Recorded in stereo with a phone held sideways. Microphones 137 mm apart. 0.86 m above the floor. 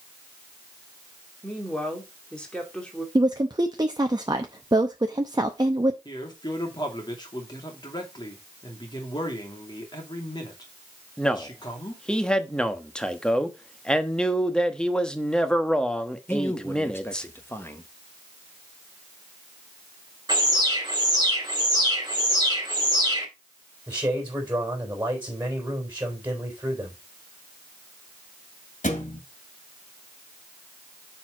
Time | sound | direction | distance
1.4 | a woman speaking | 10° left (ahead or behind) | 2.5 m
3.1 | a woman speaking | 35° right (ahead or behind) | 0.7 m
6.0 | a man speaking | 35° left (ahead or behind) | 2.5 m
11.2 | a man speaking | 5° left (ahead or behind) | 1.0 m
16.3 | a man speaking | 20° left (ahead or behind) | 1.2 m
20.3 | an alarm | 35° right (ahead or behind) | 2.5 m
23.9 | a man speaking | 15° right (ahead or behind) | 4 m
28.8 | a thud | 80° left | 2.0 m